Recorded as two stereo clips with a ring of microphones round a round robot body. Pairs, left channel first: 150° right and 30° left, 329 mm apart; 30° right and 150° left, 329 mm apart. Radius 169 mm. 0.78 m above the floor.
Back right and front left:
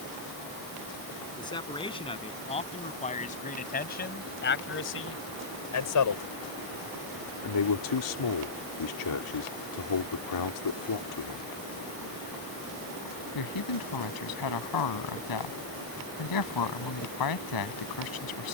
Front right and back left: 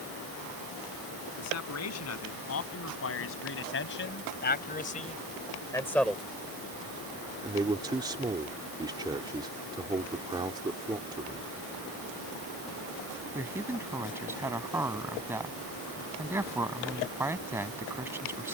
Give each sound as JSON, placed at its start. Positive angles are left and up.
{"t": 1.4, "sound": "a man speaking", "azimuth_deg": -75}
{"t": 7.4, "sound": "a man speaking", "azimuth_deg": -135}
{"t": 13.3, "sound": "a man speaking", "azimuth_deg": -125}